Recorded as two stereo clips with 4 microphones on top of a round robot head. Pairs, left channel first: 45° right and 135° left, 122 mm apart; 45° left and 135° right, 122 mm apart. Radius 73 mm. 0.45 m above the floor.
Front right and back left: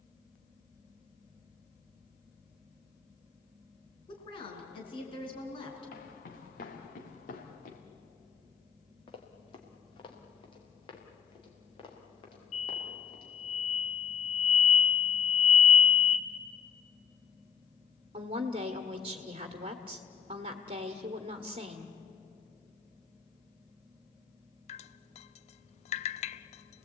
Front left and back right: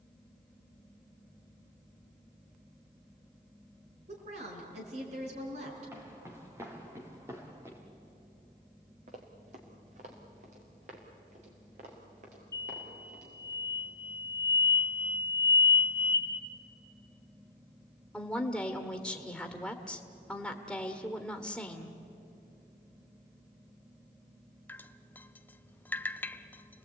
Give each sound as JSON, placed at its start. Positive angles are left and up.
{"t": 4.1, "sound": "a woman speaking", "azimuth_deg": -95, "distance_m": 5.0}
{"t": 5.9, "sound": "footsteps", "azimuth_deg": -60, "distance_m": 3.0}
{"t": 9.1, "sound": "running footsteps", "azimuth_deg": -95, "distance_m": 3.0}
{"t": 12.5, "sound": "an explosion", "azimuth_deg": -20, "distance_m": 3.0}
{"t": 18.1, "sound": "a woman speaking", "azimuth_deg": 130, "distance_m": 1.6}
{"t": 24.7, "sound": "dripping", "azimuth_deg": -30, "distance_m": 0.6}